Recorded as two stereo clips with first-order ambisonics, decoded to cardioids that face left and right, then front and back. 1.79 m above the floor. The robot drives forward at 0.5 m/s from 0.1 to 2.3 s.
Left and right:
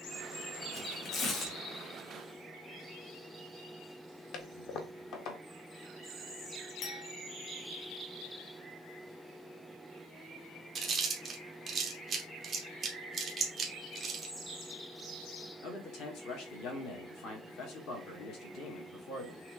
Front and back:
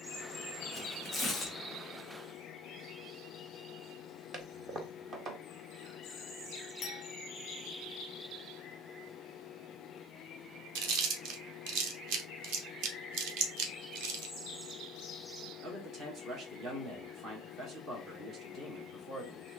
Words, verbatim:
Rush the young men to find Professor Bumper and Mister Damon before them.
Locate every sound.
0.7 s tearing paper: 60° left, 1.1 m; by 1.6 s 90° left, 1.0 m
4.3 s a toilet flushing: 115° left, 0.7 m
6.8 s a clink: 65° left, 1.8 m
10.8 s chewing: 165° right, 1.0 m
15.6 s a man speaking: 120° left, 1.2 m